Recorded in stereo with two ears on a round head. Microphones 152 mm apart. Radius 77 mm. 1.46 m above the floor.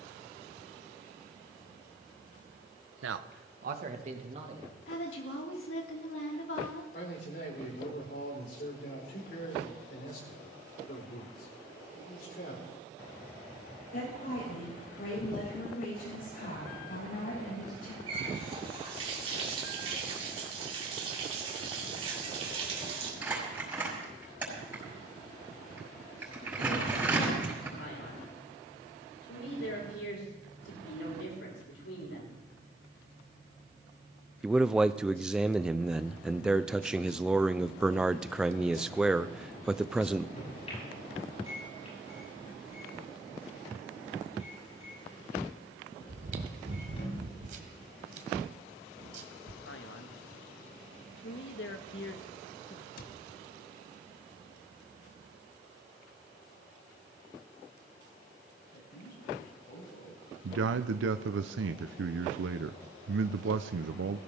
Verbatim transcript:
Now, Arthur had been to Nottingham. Haven't you always lived in the land of Oz? Finally tonight we have overhauled and served out two pairs of Finesta boots. Each travel. That quietly, Ray led her away to his car, Bernard and the detective. To me, there appears to be no difference between them. He would have liked to examine him then, and there touching his luring of Bernard to Crimea Square, but the present... He died the death of a saint a few years later, amid the blessings of all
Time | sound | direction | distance
3.0 | a man speaking | 85° right | 0.9 m
4.9 | a woman speaking | 85° left | 3 m
6.9 | a man speaking | 55° left (ahead or behind) | 4.5 m
13.9 | a woman speaking | 55° left (ahead or behind) | 9.5 m
18.1 | a running tap | 30° right (ahead or behind) | 2.5 m
23.2 | crumpling | 10° right (ahead or behind) | 6.5 m
27.8 | a man speaking | 75° left (ahead or behind) | 6.5 m
34.4 | a man speaking | 5° right (ahead or behind) | 0.5 m
40.4 | a microwave | 40° left (ahead or behind) | 7.5 m
46.1 | chewing | 50° right (ahead or behind) | 1.9 m
49.6 | a man speaking | 75° left (ahead or behind) | 1.4 m
53.0 | a cupboard door | 60° left (ahead or behind) | 1.0 m
58.7 | a man speaking | 75° left (ahead or behind) | 8.5 m
60.4 | a man speaking | 85° right | 0.7 m